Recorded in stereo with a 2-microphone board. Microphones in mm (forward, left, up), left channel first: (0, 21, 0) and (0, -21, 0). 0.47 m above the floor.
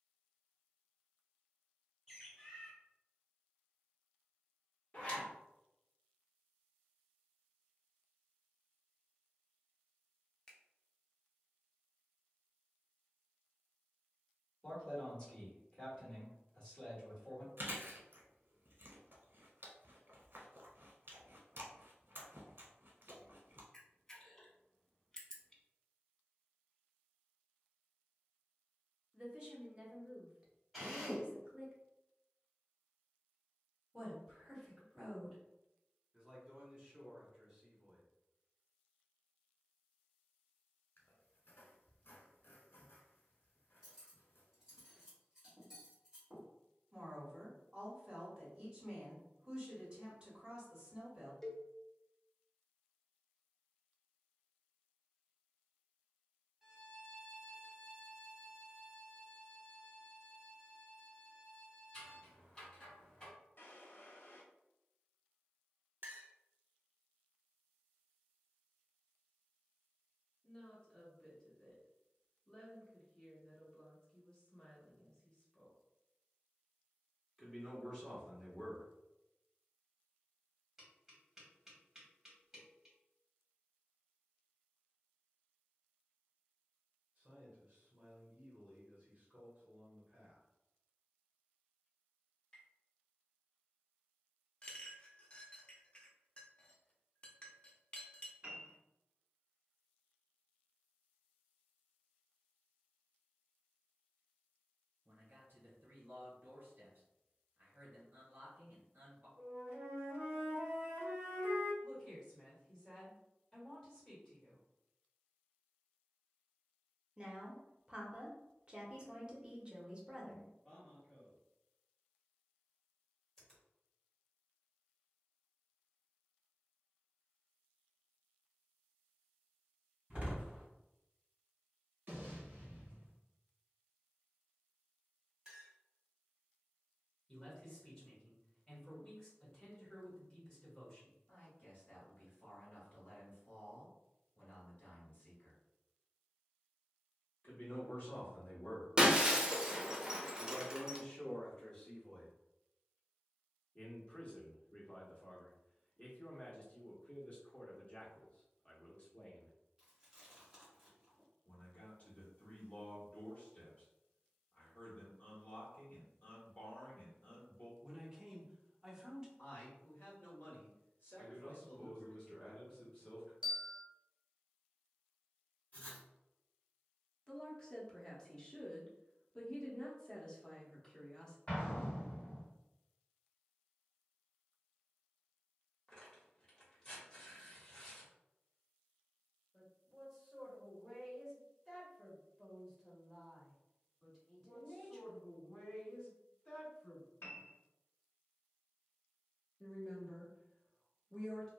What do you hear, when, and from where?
2.1 s a bird: 5° left (ahead or behind), 0.9 m
4.9 s a zipper: 30° left (ahead or behind), 1.2 m
10.5 s a finger snap: 20° left (ahead or behind), 0.5 m
14.6 s a man speaking: 25° left (ahead or behind), 1.4 m
17.6 s chewing: 60° right (ahead or behind), 0.6 m
23.7 s a camera shutter: 20° left (ahead or behind), 0.6 m
29.1 s a woman speaking: 25° right (ahead or behind), 0.7 m
30.7 s a drill: centre (ahead or behind), 1.9 m
33.9 s a woman speaking: 5° left (ahead or behind), 1.7 m
36.1 s a man speaking: 20° right (ahead or behind), 1.0 m
41.0 s a squeak: 70° left (ahead or behind), 0.8 m
43.8 s cutlery clinking: 15° right (ahead or behind), 1.6 m
46.9 s a woman speaking: 25° right (ahead or behind), 1.7 m
51.4 s a cowbell: 5° left (ahead or behind), 0.5 m
56.6 s a violin: 10° right (ahead or behind), 0.8 m
61.9 s scissors: 15° left (ahead or behind), 1.5 m
63.6 s a drawer: 55° left (ahead or behind), 0.5 m
66.0 s a clink: 60° right (ahead or behind), 0.5 m
70.4 s a woman speaking: 20° left (ahead or behind), 1.0 m
77.4 s a man speaking: 5° right (ahead or behind), 1.4 m
80.8 s tapping: 10° right (ahead or behind), 1.6 m
87.2 s a man speaking: 30° right (ahead or behind), 1.1 m
92.5 s tapping: 20° left (ahead or behind), 1.4 m
94.6 s a clink: 25° left (ahead or behind), 0.5 m
98.4 s a piano: 25° right (ahead or behind), 1.1 m
105.0 s a man speaking: 55° right (ahead or behind), 1.8 m
109.4 s a flute: 35° right (ahead or behind), 1.9 m
111.8 s a woman speaking: 10° left (ahead or behind), 1.3 m
117.2 s a woman speaking: 25° right (ahead or behind), 0.7 m
120.6 s a man speaking: 10° left (ahead or behind), 1.1 m
123.4 s a finger snap: 5° left (ahead or behind), 1.5 m
130.1 s a door slam: 40° right (ahead or behind), 1.9 m
132.1 s an explosion: 55° right (ahead or behind), 1.2 m
135.4 s a clink: 15° right (ahead or behind), 2.0 m
137.3 s a man speaking: 15° left (ahead or behind), 1.4 m
141.3 s a man speaking: 40° left (ahead or behind), 1.4 m
147.4 s a man speaking: 40° left (ahead or behind), 1.2 m
149.0 s breaking glass: 20° right (ahead or behind), 0.5 m
150.4 s a man speaking: 20° left (ahead or behind), 1.0 m
153.8 s a man speaking: 30° left (ahead or behind), 0.9 m
159.8 s chewing: 20° right (ahead or behind), 1.4 m
161.4 s a man speaking: 35° left (ahead or behind), 1.2 m
167.8 s a man speaking: 15° right (ahead or behind), 0.7 m
169.4 s a man speaking: 50° left (ahead or behind), 1.2 m
171.2 s a man speaking: 20° left (ahead or behind), 1.2 m
173.4 s a bell: 20° right (ahead or behind), 0.8 m
175.7 s writing: 35° left (ahead or behind), 1.5 m
177.3 s a woman speaking: 20° left (ahead or behind), 0.7 m
181.5 s an explosion: 30° left (ahead or behind), 1.2 m
185.9 s tearing paper: 15° left (ahead or behind), 1.0 m
189.5 s a woman speaking: 5° right (ahead or behind), 1.5 m
194.0 s a woman speaking: 25° left (ahead or behind), 1.4 m
197.2 s a piano: 80° left, 0.6 m
199.6 s a woman speaking: 15° left (ahead or behind), 1.1 m